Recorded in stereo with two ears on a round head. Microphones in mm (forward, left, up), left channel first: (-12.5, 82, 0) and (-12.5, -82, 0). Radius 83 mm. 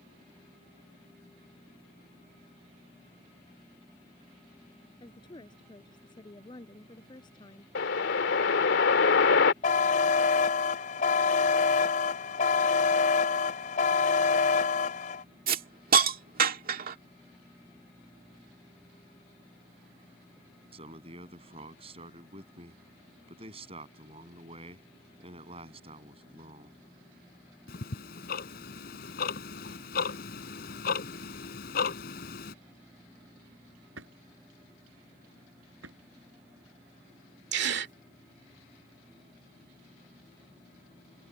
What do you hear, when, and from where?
5.0 s a woman speaking: 25° left (ahead or behind)
7.8 s a whoosh: 70° left (ahead or behind)
9.6 s a buzzer: 45° left (ahead or behind)
15.5 s a hiss: 55° right (ahead or behind)
20.7 s a man speaking: 30° right (ahead or behind)
27.7 s ticking: 50° left (ahead or behind)
34.0 s a drawer: 80° right
37.5 s a gasp: 65° right (ahead or behind)